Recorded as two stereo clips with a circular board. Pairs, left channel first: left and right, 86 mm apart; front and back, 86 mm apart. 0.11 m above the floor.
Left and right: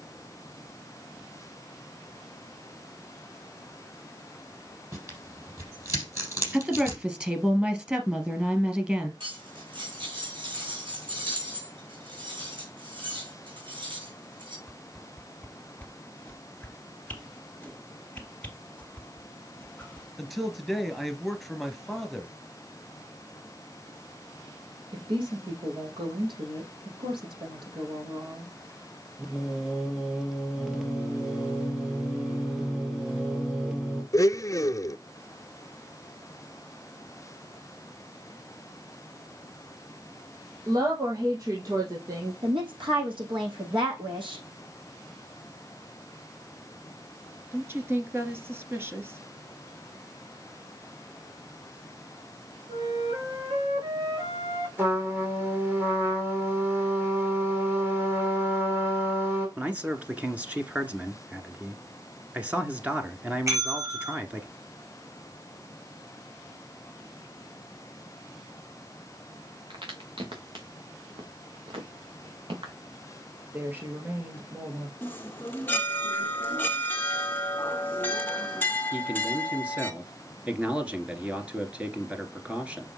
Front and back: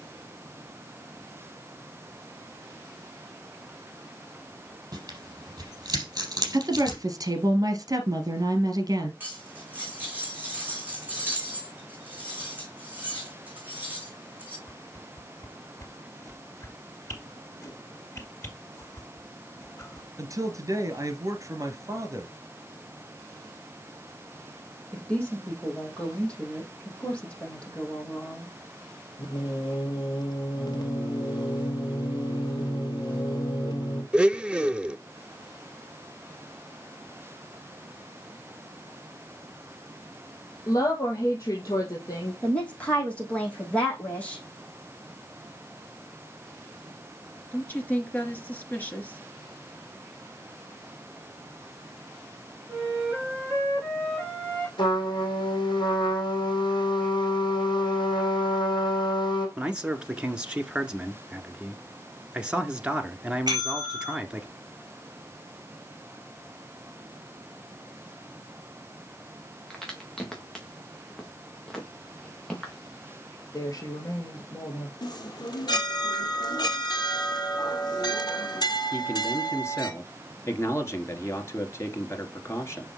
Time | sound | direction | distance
4.9 | tearing paper | 145° right | 4 m
6.5 | a woman speaking | 165° right | 2.0 m
9.2 | cutlery clinking | 110° right | 4 m
14.7 | a whoosh | 25° left | 2 m
20.2 | a man speaking | straight behind | 1.4 m
24.9 | a woman speaking | 75° right | 4 m
29.2 | singing | 5° right | 1.7 m
34.1 | a blender | 105° left | 0.6 m
40.7 | a woman speaking | 45° right | 2.5 m
42.4 | a woman speaking | 75° right | 5 m
47.5 | a woman speaking | 50° right | 1.7 m
52.7 | a flute | 100° right | 4.5 m
54.8 | a trumpet | 25° right | 3 m
59.6 | a man speaking | 125° right | 1.2 m
63.5 | a bell | 140° right | 4 m
69.7 | a crack | 85° right | 2.5 m
73.5 | a woman speaking | 30° right | 2 m
75.0 | a chime | 25° left | 1.4 m
78.9 | a man speaking | 25° right | 1.8 m